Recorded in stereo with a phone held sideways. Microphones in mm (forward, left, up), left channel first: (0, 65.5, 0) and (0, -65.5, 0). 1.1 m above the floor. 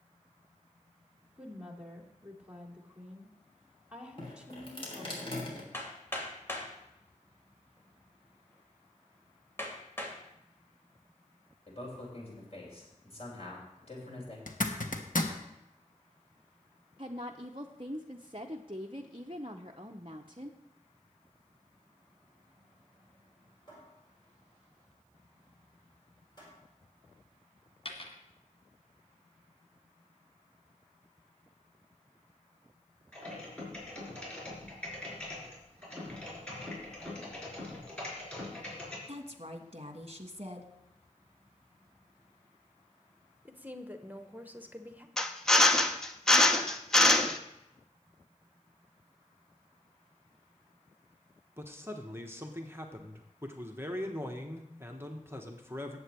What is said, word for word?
"Good mother," replied the queen, "I have too many children. They both looked into the face, and somehow, different as they... Had not evil things been said of David even on her own mountain? "That's right, Daddy," she said. It seemed that no horses could be had. But suddenly something happened which was very annoying and unpleasant for every...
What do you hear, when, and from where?
1.4 s a woman speaking: 10° right (ahead or behind), 2.5 m
4.2 s dripping: 40° left (ahead or behind), 3.5 m
5.7 s hammering: 15° left (ahead or behind), 2.5 m
11.7 s a man speaking: 50° left (ahead or behind), 5.5 m
14.5 s a zipper: 80° left, 1.2 m
17.0 s a woman speaking: 40° right (ahead or behind), 0.6 m
23.7 s a cupboard door: 35° left (ahead or behind), 5 m
27.9 s a dropped coin: 45° left (ahead or behind), 1.7 m
33.1 s typing on a keyboard: 5° left (ahead or behind), 4.5 m
39.1 s a woman speaking: 50° right (ahead or behind), 1.3 m
43.5 s a woman speaking: 10° right (ahead or behind), 0.9 m
45.2 s a drill: 5° left (ahead or behind), 0.8 m
51.6 s a man speaking: 20° right (ahead or behind), 1.1 m